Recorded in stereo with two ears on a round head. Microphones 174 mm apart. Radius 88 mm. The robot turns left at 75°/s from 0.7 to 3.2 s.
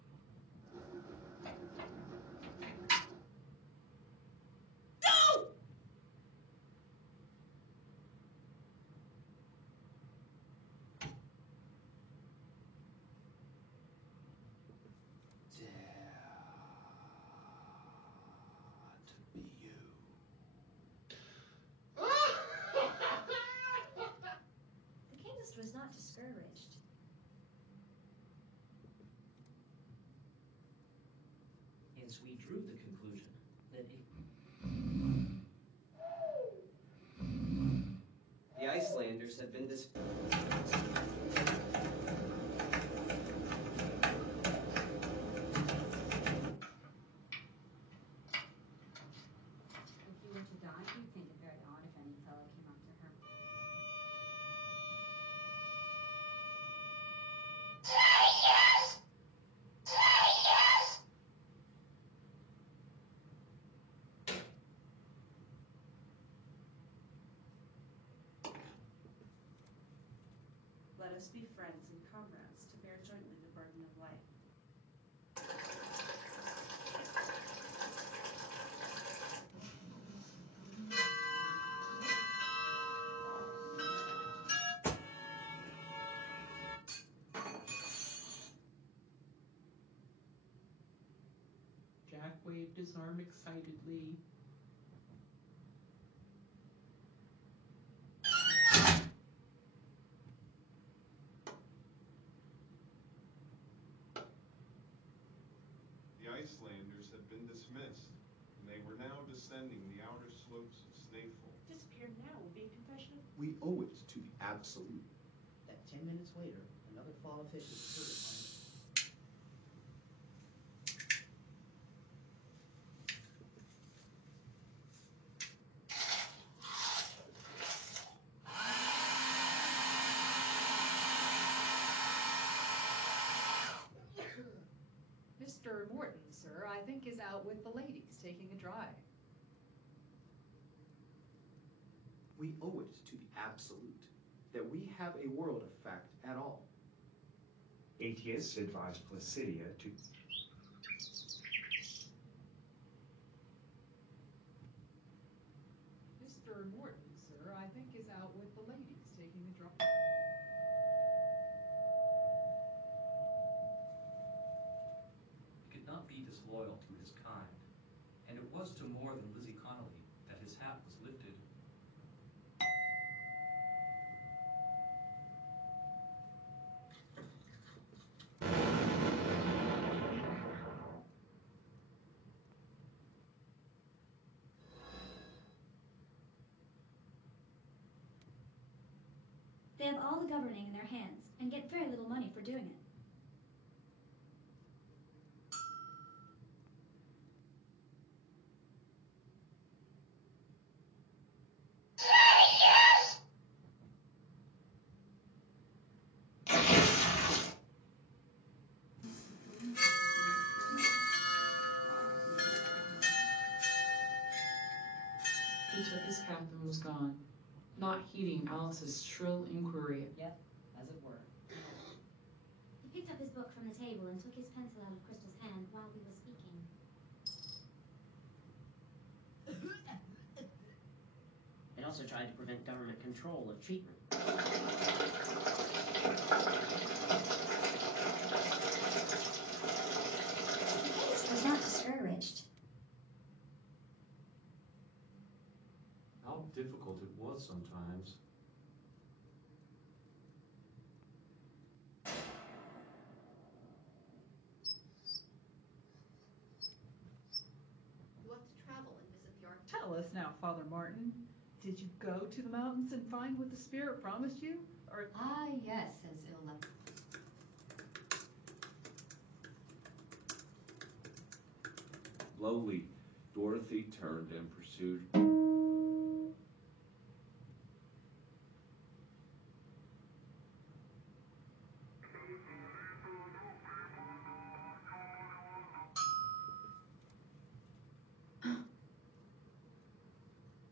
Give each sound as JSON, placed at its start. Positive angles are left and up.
{"t": 1.4, "sound": "a squeak", "side_deg": 10, "distance_m": 2.0}
{"t": 5.0, "sound": "a shout", "side_deg": 35, "distance_m": 0.7}
{"t": 11.0, "sound": "tapping", "side_deg": -15, "distance_m": 2.0}
{"t": 15.5, "sound": "whispering", "side_deg": -25, "distance_m": 1.6}
{"t": 21.1, "sound": "laughter", "side_deg": -45, "distance_m": 1.8}
{"t": 25.1, "sound": "a woman speaking", "side_deg": -25, "distance_m": 2.0}
{"t": 31.9, "sound": "a man speaking", "side_deg": -20, "distance_m": 2.0}
{"t": 34.1, "sound": "snoring", "side_deg": 0, "distance_m": 0.8}
{"t": 38.6, "sound": "a man speaking", "side_deg": -35, "distance_m": 1.1}
{"t": 40.0, "sound": "typing on a keyboard", "side_deg": -50, "distance_m": 0.7}
{"t": 46.6, "sound": "chopping", "side_deg": 15, "distance_m": 1.2}
{"t": 50.0, "sound": "a woman speaking", "side_deg": -15, "distance_m": 1.4}
{"t": 53.2, "sound": "a violin", "side_deg": 30, "distance_m": 0.9}
{"t": 57.8, "sound": "a scream", "side_deg": -45, "distance_m": 1.2}
{"t": 59.9, "sound": "a scream", "side_deg": -20, "distance_m": 1.5}
{"t": 64.3, "sound": "a gunshot", "side_deg": 35, "distance_m": 0.5}
{"t": 68.4, "sound": "a dropped coin", "side_deg": -10, "distance_m": 1.3}
{"t": 71.0, "sound": "a woman speaking", "side_deg": -45, "distance_m": 1.8}
{"t": 75.4, "sound": "boiling", "side_deg": -5, "distance_m": 2.0}
{"t": 79.5, "sound": "a chime", "side_deg": 40, "distance_m": 1.5}
{"t": 84.8, "sound": "an alarm", "side_deg": 10, "distance_m": 0.7}
{"t": 86.9, "sound": "a clunk", "side_deg": -10, "distance_m": 0.6}
{"t": 92.1, "sound": "a woman speaking", "side_deg": 15, "distance_m": 1.0}
{"t": 98.2, "sound": "a door slam", "side_deg": -10, "distance_m": 0.9}
{"t": 101.5, "sound": "chopping", "side_deg": -45, "distance_m": 0.9}
{"t": 106.2, "sound": "a man speaking", "side_deg": -15, "distance_m": 2.5}
{"t": 111.7, "sound": "a woman speaking", "side_deg": -40, "distance_m": 0.9}
{"t": 113.4, "sound": "a man speaking", "side_deg": -20, "distance_m": 0.5}
{"t": 115.7, "sound": "a man speaking", "side_deg": 25, "distance_m": 0.8}
{"t": 117.6, "sound": "a hiss", "side_deg": -30, "distance_m": 1.3}
{"t": 119.0, "sound": "a crack", "side_deg": 0, "distance_m": 1.0}
{"t": 125.9, "sound": "chewing", "side_deg": -30, "distance_m": 1.6}
{"t": 128.4, "sound": "a hair dryer", "side_deg": -10, "distance_m": 2.0}
{"t": 133.9, "sound": "a sneeze", "side_deg": -20, "distance_m": 1.3}
{"t": 135.4, "sound": "a woman speaking", "side_deg": 0, "distance_m": 0.6}
{"t": 142.4, "sound": "a man speaking", "side_deg": -5, "distance_m": 0.7}
{"t": 148.0, "sound": "a man speaking", "side_deg": -35, "distance_m": 1.4}
{"t": 150.0, "sound": "a bird", "side_deg": -55, "distance_m": 1.7}
{"t": 156.2, "sound": "a woman speaking", "side_deg": 20, "distance_m": 0.6}
{"t": 159.8, "sound": "a clink", "side_deg": -45, "distance_m": 1.4}
{"t": 165.6, "sound": "a man speaking", "side_deg": 55, "distance_m": 1.2}
{"t": 172.6, "sound": "a clink", "side_deg": 30, "distance_m": 0.6}
{"t": 176.9, "sound": "chewing", "side_deg": -40, "distance_m": 1.9}
{"t": 178.4, "sound": "an explosion", "side_deg": -60, "distance_m": 0.9}
{"t": 184.6, "sound": "a whoosh", "side_deg": -15, "distance_m": 2.0}
{"t": 189.8, "sound": "a woman speaking", "side_deg": 30, "distance_m": 0.7}
{"t": 195.5, "sound": "a bell", "side_deg": -50, "distance_m": 1.5}
{"t": 202.0, "sound": "a scream", "side_deg": 45, "distance_m": 1.5}
{"t": 206.5, "sound": "tearing paper", "side_deg": 35, "distance_m": 0.6}
{"t": 209.0, "sound": "a chime", "side_deg": 45, "distance_m": 0.6}
{"t": 215.7, "sound": "a woman speaking", "side_deg": 0, "distance_m": 1.4}
{"t": 220.2, "sound": "a man speaking", "side_deg": -25, "distance_m": 0.9}
{"t": 221.5, "sound": "a zipper", "side_deg": -35, "distance_m": 1.7}
{"t": 222.8, "sound": "a woman speaking", "side_deg": 25, "distance_m": 0.9}
{"t": 227.3, "sound": "a dropped coin", "side_deg": 40, "distance_m": 0.9}
{"t": 229.5, "sound": "a cough", "side_deg": 25, "distance_m": 0.6}
{"t": 231.8, "sound": "a man speaking", "side_deg": 25, "distance_m": 0.8}
{"t": 234.1, "sound": "boiling", "side_deg": -15, "distance_m": 1.4}
{"t": 240.8, "sound": "a woman speaking", "side_deg": -20, "distance_m": 1.7}
{"t": 246.2, "sound": "a man speaking", "side_deg": -15, "distance_m": 1.8}
{"t": 252.1, "sound": "a gunshot", "side_deg": 10, "distance_m": 0.8}
{"t": 254.6, "sound": "dishes clattering", "side_deg": 25, "distance_m": 0.9}
{"t": 258.2, "sound": "a woman speaking", "side_deg": -15, "distance_m": 2.0}
{"t": 259.7, "sound": "a woman speaking", "side_deg": 5, "distance_m": 0.7}
{"t": 265.1, "sound": "a woman speaking", "side_deg": -55, "distance_m": 1.4}
{"t": 266.6, "sound": "typing on a keyboard", "side_deg": -55, "distance_m": 0.5}
{"t": 272.4, "sound": "a man speaking", "side_deg": -15, "distance_m": 0.7}
{"t": 275.1, "sound": "a guitar", "side_deg": -25, "distance_m": 1.2}
{"t": 282.0, "sound": "singing", "side_deg": -65, "distance_m": 0.7}
{"t": 286.0, "sound": "a bell", "side_deg": -20, "distance_m": 1.2}
{"t": 288.4, "sound": "a gasp", "side_deg": 65, "distance_m": 0.9}